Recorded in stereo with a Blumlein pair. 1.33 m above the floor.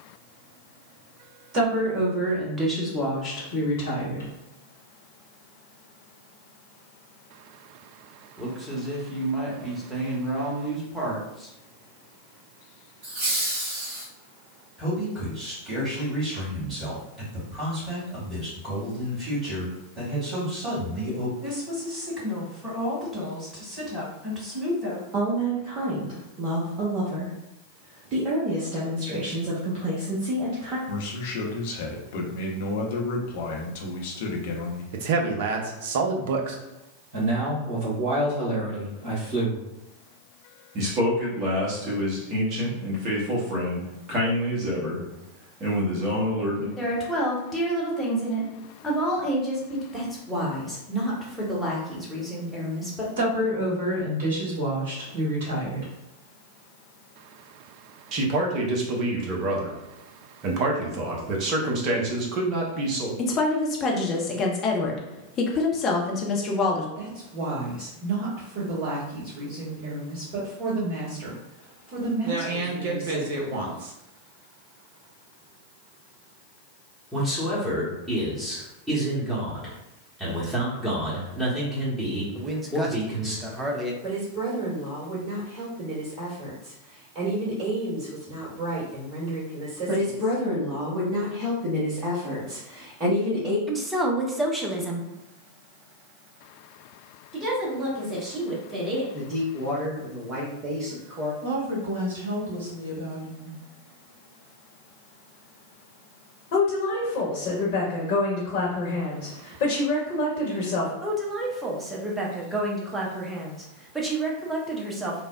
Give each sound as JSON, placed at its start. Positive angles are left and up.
{"t": 1.5, "sound": "a woman speaking", "azimuth_deg": -40, "distance_m": 1.5}
{"t": 8.4, "sound": "a man speaking", "azimuth_deg": -5, "distance_m": 1.1}
{"t": 13.0, "sound": "laughter", "azimuth_deg": -45, "distance_m": 1.8}
{"t": 14.8, "sound": "a man speaking", "azimuth_deg": -25, "distance_m": 1.9}
{"t": 21.4, "sound": "a woman speaking", "azimuth_deg": -15, "distance_m": 1.8}
{"t": 25.1, "sound": "a woman speaking", "azimuth_deg": -35, "distance_m": 0.8}
{"t": 30.9, "sound": "a man speaking", "azimuth_deg": 50, "distance_m": 0.7}
{"t": 34.9, "sound": "a man speaking", "azimuth_deg": -55, "distance_m": 0.5}
{"t": 37.1, "sound": "a man speaking", "azimuth_deg": -55, "distance_m": 1.5}
{"t": 40.8, "sound": "a man speaking", "azimuth_deg": -30, "distance_m": 1.3}
{"t": 46.8, "sound": "a woman speaking", "azimuth_deg": 15, "distance_m": 1.2}
{"t": 49.9, "sound": "a woman speaking", "azimuth_deg": 0, "distance_m": 1.1}
{"t": 53.2, "sound": "a woman speaking", "azimuth_deg": -55, "distance_m": 1.6}
{"t": 58.1, "sound": "a man speaking", "azimuth_deg": -35, "distance_m": 0.8}
{"t": 63.2, "sound": "a woman speaking", "azimuth_deg": 30, "distance_m": 0.7}
{"t": 67.0, "sound": "a woman speaking", "azimuth_deg": -35, "distance_m": 1.6}
{"t": 72.2, "sound": "a woman speaking", "azimuth_deg": -55, "distance_m": 0.9}
{"t": 77.1, "sound": "a man speaking", "azimuth_deg": -5, "distance_m": 1.1}
{"t": 82.3, "sound": "a man speaking", "azimuth_deg": -15, "distance_m": 0.5}
{"t": 84.0, "sound": "a woman speaking", "azimuth_deg": -35, "distance_m": 1.9}
{"t": 89.9, "sound": "a woman speaking", "azimuth_deg": -35, "distance_m": 1.3}
{"t": 93.7, "sound": "a woman speaking", "azimuth_deg": -10, "distance_m": 0.6}
{"t": 97.3, "sound": "a woman speaking", "azimuth_deg": -25, "distance_m": 1.3}
{"t": 99.1, "sound": "a man speaking", "azimuth_deg": -30, "distance_m": 0.8}
{"t": 101.4, "sound": "a woman speaking", "azimuth_deg": -65, "distance_m": 1.1}
{"t": 106.5, "sound": "a woman speaking", "azimuth_deg": 50, "distance_m": 1.0}
{"t": 111.0, "sound": "a woman speaking", "azimuth_deg": -10, "distance_m": 0.8}